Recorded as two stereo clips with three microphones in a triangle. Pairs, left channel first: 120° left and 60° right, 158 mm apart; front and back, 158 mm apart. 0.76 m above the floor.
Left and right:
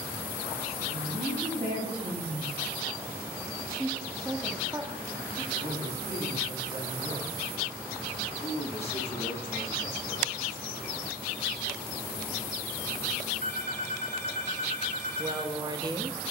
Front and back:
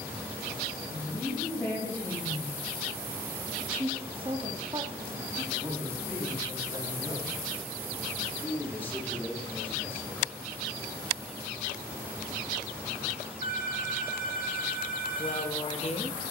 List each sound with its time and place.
0.8 s a woman speaking: 90° right, 3.5 m
3.6 s a woman speaking: 125° right, 1.0 m
5.5 s a man speaking: 105° right, 4.5 m
8.4 s a man speaking: 75° left, 1.8 m
13.4 s a phone ringing: 25° right, 1.3 m
15.2 s a woman speaking: 10° right, 0.8 m